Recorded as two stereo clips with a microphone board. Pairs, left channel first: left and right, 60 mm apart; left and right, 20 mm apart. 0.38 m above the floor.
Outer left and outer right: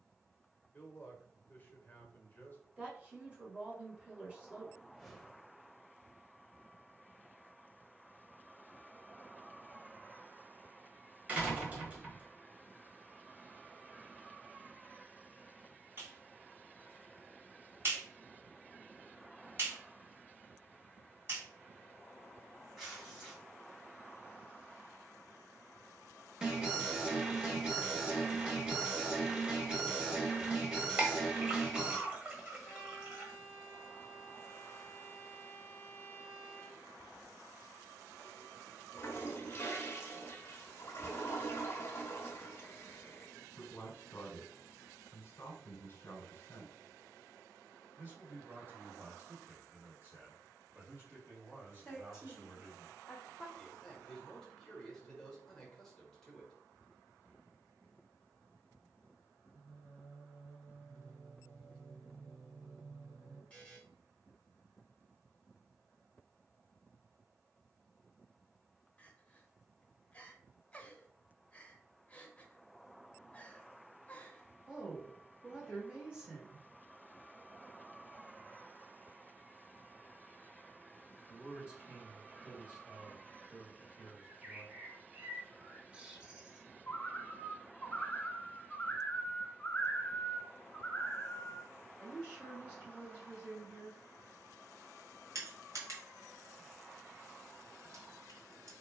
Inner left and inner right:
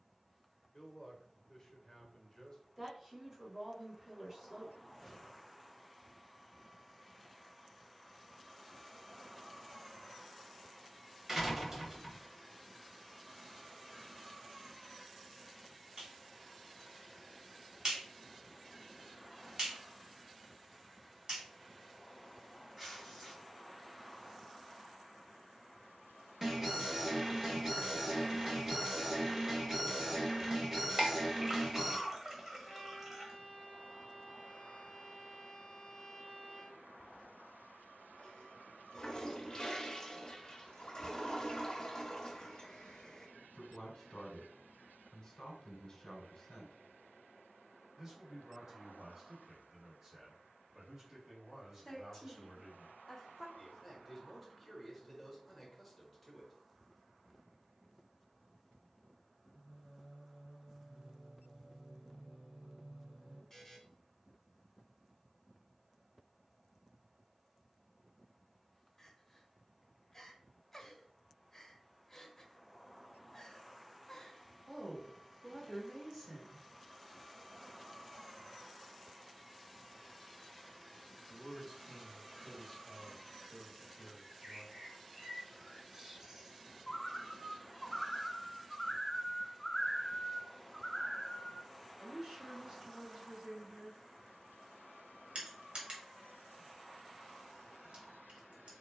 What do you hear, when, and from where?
0.7 s a man speaking: 30° left (ahead or behind), 1.0 m
2.8 s a woman speaking: 20° right (ahead or behind), 1.6 m
4.9 s a whoosh: centre (ahead or behind), 0.6 m
11.3 s a door slam: 20° right (ahead or behind), 1.2 m
16.0 s a clap: 35° right (ahead or behind), 1.9 m
22.8 s tearing paper: centre (ahead or behind), 1.9 m
26.4 s an alarm: 10° right (ahead or behind), 0.9 m
31.0 s a clink: 20° right (ahead or behind), 1.3 m
32.6 s a trumpet: 35° left (ahead or behind), 0.9 m
37.0 s a toilet flushing: 40° left (ahead or behind), 0.8 m
43.5 s a man speaking: 40° left (ahead or behind), 1.6 m
48.0 s a man speaking: 30° right (ahead or behind), 1.8 m
51.9 s a woman speaking: 5° left (ahead or behind), 1.0 m
53.6 s a man speaking: 10° left (ahead or behind), 1.4 m
59.5 s singing: 80° right, 1.1 m
63.5 s a buzzer: 15° left (ahead or behind), 1.3 m
69.0 s crying: 25° left (ahead or behind), 0.5 m
74.7 s a woman speaking: 10° right (ahead or behind), 1.2 m
81.3 s a man speaking: 15° right (ahead or behind), 1.3 m
84.2 s a bird: 15° right (ahead or behind), 0.9 m
86.9 s a bird: 30° left (ahead or behind), 0.6 m
92.0 s a woman speaking: 25° right (ahead or behind), 2 m
95.3 s crushing: 55° right (ahead or behind), 1.5 m